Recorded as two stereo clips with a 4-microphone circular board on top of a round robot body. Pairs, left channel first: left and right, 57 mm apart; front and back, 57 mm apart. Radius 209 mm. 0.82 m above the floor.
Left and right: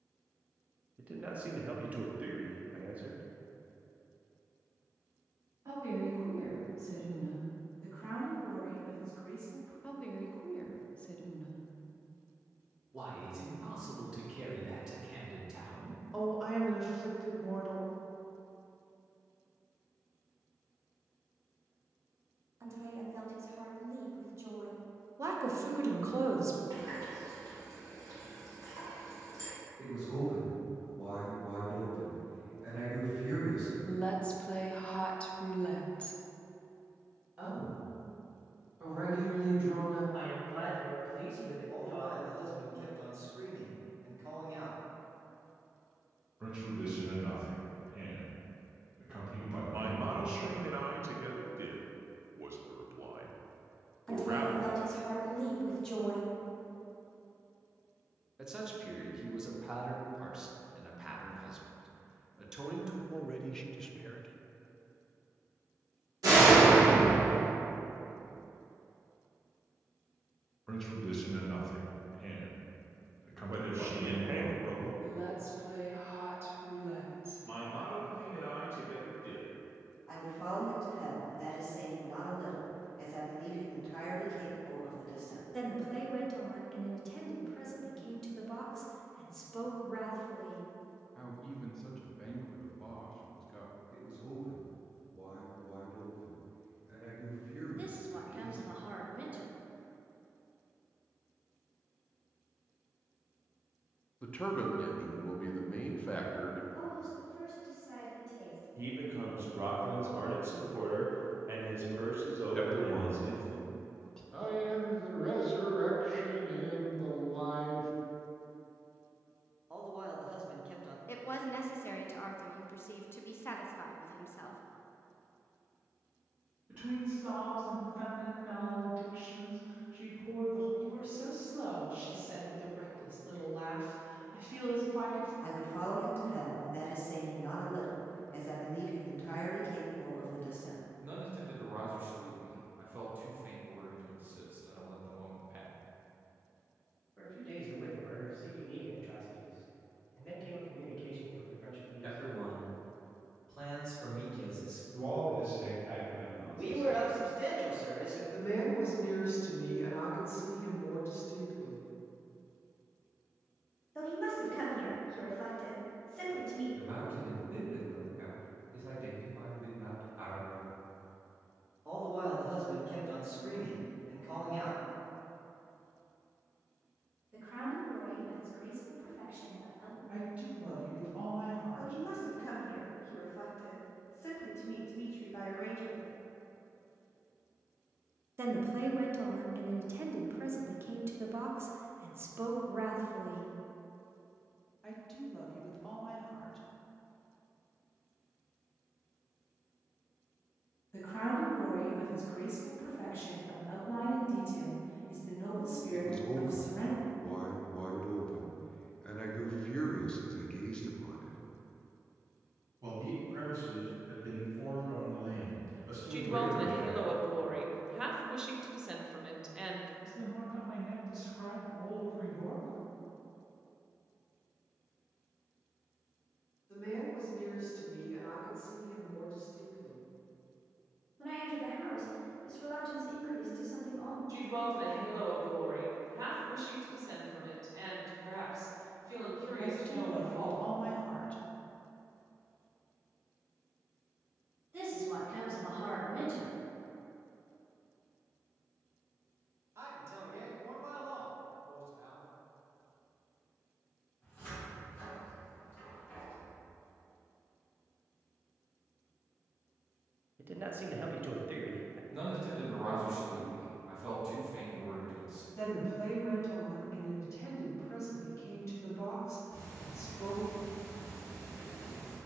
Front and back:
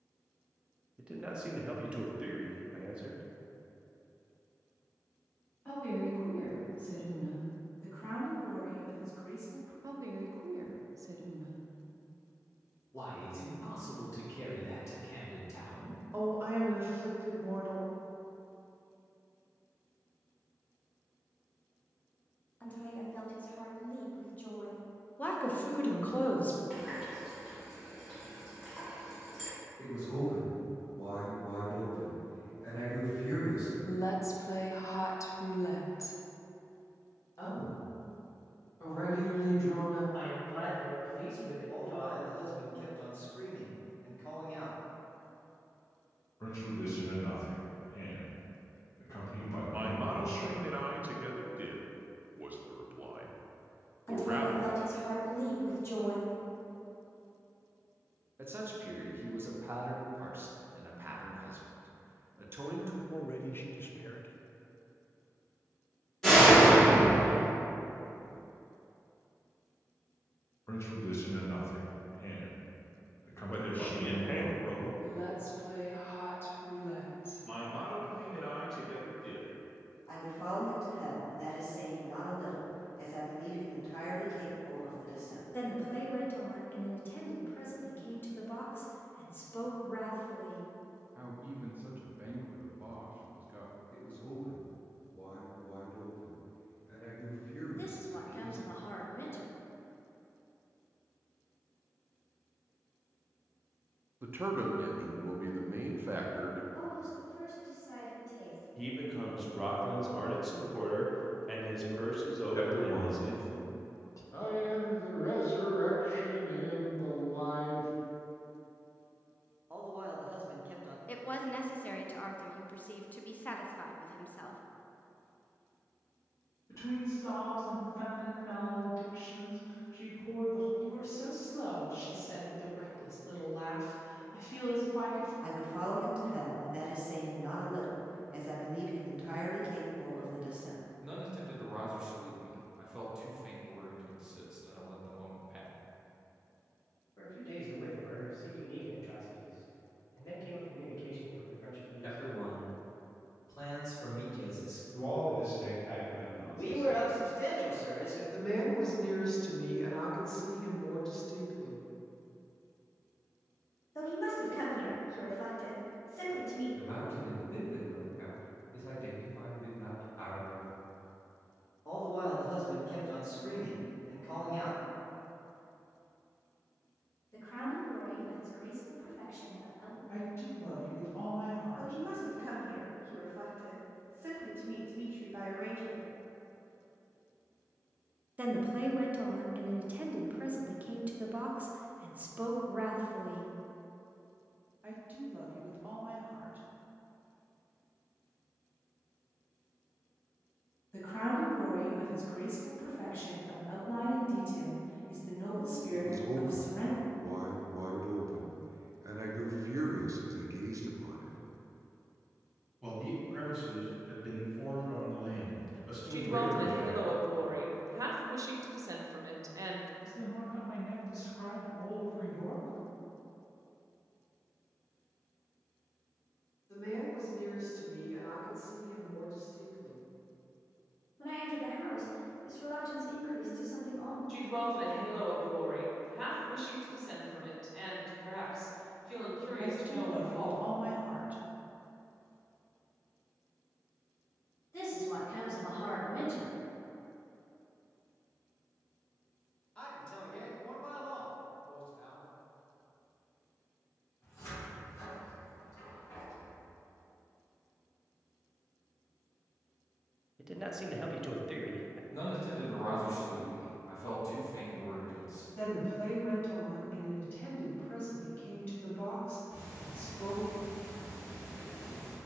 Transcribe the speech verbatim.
It did not seem to help you to a degree, I answered. How very queer, said Oona. The crowning glory of his graceful. Pr- How very queer, said Oona. Why, it's impossible to carry that to Camden Town. Oh, I am an afflicted mortal. And Tyga felt his heart leap with joy. Lack of food and clothes. It was open, wide, wide open, and I grew furious. Let's play hot roulette. Oh. A regularly drawn up. I am glad you are pleased with it. All God, the husband kept on screaming and calling out. French for this and a nothing, and, accompanied by my model string and I together did, was the reply. And Tyga felt his heart leap with joy. At such period he was a pattern parson and a pattern husband, a toad. Already she despaired. French for this and a nothing, and, accompanied by she and Hank wrote. Let's play hot roulette. My model queen and I together did. I would follow him to hell, that is saying not a little, as I believe him entirely capable of the descent. Then the play went on, and an attendant presently came to the box and spoke wrathfully. How even such a banquet of bosh was got. It was open, wide, wide open, and I grew furious. This is what comes of a hard winter. The turbot engine will be the main factor in. Oh, who's the first to decide the taste? He becomes Rockland's ardent supporter, and his purse is opened in his influence. I am the resurrection and the life. All the while the husband kept on. It was necessary to Arthur, you perceive, to be satisfied with himself. Between sobs and feminine maledictions, she poured the. You are so slow, she said with a reckless little laugh. I feel as if I could. I would follow him to hell, that is saying not a little, as I believe him entirely capable of the descent. None attempted to rise or salute me. I felt too faint in order to insist, and I let the moment pass. For a few days the women were seeking me in atrocities, and then came a communication from the French police. Chapter one. Plans for meat cases. To all of this spectacular nonsense. We were of substantial service. The man was nearest to me, and I could see him more distinctly. Though he must have come here, he reflected, simply to meet. The mountain in the midland of the county is identified with Mount Ararat. All the while the husband kept on screaming and calling out. The crowning glory of his graceful perfection of elegance. I do love you with all my heart. Though he must have come here, he reflected, simply to meet Dmitri by arrangement. Then the play went on, and an attendant presently came to the box and spoke wrathfully. I do love you with all my heart. The crowning glory of his graceful perfection of outline and detail is the noble spirit. It was open, of surrender. Wide, wide open, and I grew furious as I gazed upon it. While deep crevices had been formed on the land, a still she dwelt in a halo of glory, half wishing to descend from it, and is the mark on my neck described all over York? The man was nearest to me, and I could see him more distinctly. When I entered the house, this reluctance increased to something almost. She dwelt in a halo of glory, half wishing to descend from it, and perhaps feeling curious I to know what fall. With all my heart. This is what comes of a hard winter. I can tell yet one mile long or close enough. It did not seem to help you to a degree. None attempted to rise or salute me. I felt too faint in order to insist. Then the play went on, and an attendant presently came to the box and spoke.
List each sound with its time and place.
1.0 s a man speaking: 125° right, 0.6 m
5.7 s a woman speaking: 65° right, 1.7 m
7.8 s a woman speaking: 15° left, 1.2 m
9.8 s a woman speaking: 160° left, 0.5 m
12.9 s a man speaking: 15° right, 1.6 m
16.1 s a woman speaking: 175° right, 0.9 m
22.6 s a woman speaking: 65° right, 0.9 m
25.2 s a woman speaking: 60° right, 0.6 m
26.7 s a running tap: 95° right, 1.3 m
29.8 s a man speaking: straight ahead, 1.5 m
33.9 s a woman speaking: 20° left, 0.6 m
37.4 s a woman speaking: 25° right, 1.9 m
40.1 s a woman speaking: 25° left, 1.7 m
41.7 s a man speaking: 65° right, 1.4 m
46.4 s a man speaking: 20° right, 1.1 m
49.7 s a man speaking: 125° right, 0.5 m
54.1 s a woman speaking: 15° left, 1.2 m
58.4 s a man speaking: 165° right, 0.7 m
63.1 s a man speaking: 15° left, 0.5 m
66.2 s a door slam: 85° right, 0.9 m
70.7 s a man speaking: 5° left, 0.8 m
73.5 s a man speaking: 60° right, 0.7 m
75.0 s a woman speaking: 50° right, 1.5 m
77.4 s a man speaking: 75° left, 1.2 m
80.1 s a woman speaking: 10° left, 1.2 m
85.5 s a woman speaking: 10° left, 1.0 m
91.2 s a man speaking: 165° left, 0.7 m
93.9 s a man speaking: 40° right, 1.0 m
97.8 s a woman speaking: 35° right, 0.7 m
104.2 s a man speaking: 150° left, 0.5 m
106.7 s a woman speaking: 10° left, 2.0 m
108.8 s a man speaking: 90° right, 0.8 m
112.5 s a man speaking: 15° left, 0.7 m
114.3 s a man speaking: straight ahead, 0.9 m
119.7 s a man speaking: 150° right, 0.7 m
121.1 s a woman speaking: 55° left, 0.5 m
126.7 s a woman speaking: 20° right, 1.6 m
130.8 s a woman speaking: 35° right, 1.3 m
135.4 s a woman speaking: 120° left, 1.1 m
141.0 s a man speaking: 115° right, 0.9 m
147.2 s a man speaking: 15° left, 1.9 m
152.0 s a man speaking: 10° left, 2.0 m
154.9 s a man speaking: 30° right, 1.9 m
156.5 s a man speaking: 25° right, 1.3 m
158.3 s a woman speaking: 75° left, 1.1 m
163.9 s a woman speaking: 15° left, 1.4 m
166.8 s a man speaking: 40° right, 0.9 m
171.8 s a man speaking: 20° right, 1.5 m
177.3 s a woman speaking: 30° right, 1.7 m
180.1 s a woman speaking: 30° right, 1.0 m
181.8 s a woman speaking: 130° left, 0.8 m
188.4 s a woman speaking: 125° right, 0.6 m
194.8 s a woman speaking: 170° left, 1.0 m
200.9 s a woman speaking: 45° left, 1.7 m
205.9 s a man speaking: 165° left, 0.6 m
212.8 s a man speaking: 90° right, 1.5 m
216.1 s a woman speaking: 165° right, 0.6 m
220.0 s a woman speaking: 10° right, 1.9 m
226.7 s a woman speaking: 20° left, 1.9 m
231.2 s a woman speaking: 10° left, 1.7 m
234.3 s a woman speaking: 85° right, 1.5 m
239.6 s a woman speaking: 140° left, 0.8 m
244.7 s a woman speaking: 30° right, 2.0 m
249.8 s a man speaking: 70° right, 1.1 m
254.2 s a cupboard door: 30° left, 1.5 m
260.4 s a man speaking: 105° right, 0.6 m
262.1 s a man speaking: 10° right, 1.4 m
265.6 s a woman speaking: 50° left, 1.3 m
269.5 s ticking: 105° right, 0.8 m